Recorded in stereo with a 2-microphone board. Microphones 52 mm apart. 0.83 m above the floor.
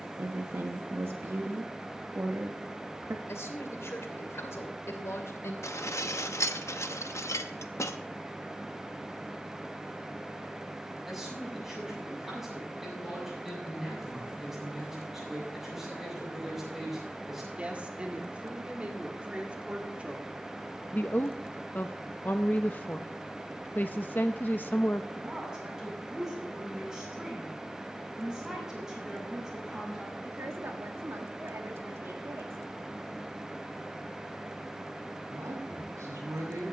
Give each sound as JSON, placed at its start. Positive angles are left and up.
{"t": 0.2, "sound": "a woman speaking", "side_deg": -55, "distance_m": 1.0}
{"t": 3.3, "sound": "a man speaking", "side_deg": 60, "distance_m": 2.5}
{"t": 5.6, "sound": "dishes clattering", "side_deg": 70, "distance_m": 0.7}
{"t": 11.1, "sound": "a man speaking", "side_deg": -5, "distance_m": 7.5}
{"t": 17.6, "sound": "a woman speaking", "side_deg": -25, "distance_m": 2.0}
{"t": 20.9, "sound": "a woman speaking", "side_deg": 35, "distance_m": 0.6}
{"t": 25.1, "sound": "a woman speaking", "side_deg": -10, "distance_m": 6.5}
{"t": 30.2, "sound": "a woman speaking", "side_deg": -60, "distance_m": 1.6}
{"t": 35.3, "sound": "a man speaking", "side_deg": -75, "distance_m": 5.5}